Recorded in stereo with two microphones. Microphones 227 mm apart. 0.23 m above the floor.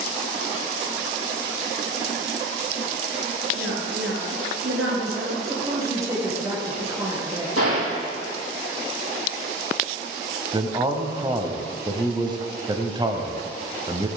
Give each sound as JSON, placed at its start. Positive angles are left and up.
{"t": 3.5, "sound": "a woman speaking", "side_deg": -65, "distance_m": 4.0}
{"t": 5.5, "sound": "a woman speaking", "side_deg": -15, "distance_m": 3.0}
{"t": 7.6, "sound": "a gunshot", "side_deg": -75, "distance_m": 4.5}
{"t": 10.5, "sound": "a man speaking", "side_deg": -20, "distance_m": 1.1}